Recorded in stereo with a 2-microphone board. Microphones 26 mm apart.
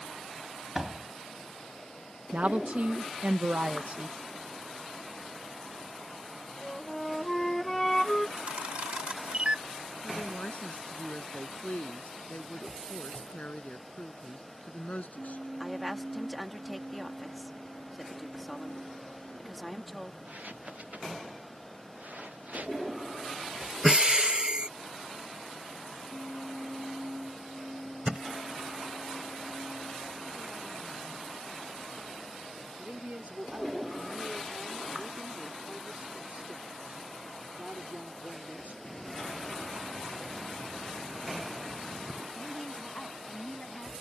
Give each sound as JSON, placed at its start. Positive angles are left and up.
{"t": 0.8, "sound": "a door slam", "side_deg": -20}
{"t": 2.3, "sound": "a woman speaking", "side_deg": -75}
{"t": 6.6, "sound": "a flute", "side_deg": 20}
{"t": 8.4, "sound": "a camera shutter", "side_deg": -45}
{"t": 10.0, "sound": "a woman speaking", "side_deg": 65}
{"t": 15.6, "sound": "a woman speaking", "side_deg": 5}
{"t": 20.2, "sound": "footsteps", "side_deg": -65}
{"t": 23.8, "sound": "breathing", "side_deg": -40}
{"t": 28.1, "sound": "a thud", "side_deg": -45}
{"t": 32.8, "sound": "a woman speaking", "side_deg": -80}
{"t": 38.8, "sound": "a hiss", "side_deg": 45}
{"t": 42.4, "sound": "a woman speaking", "side_deg": 45}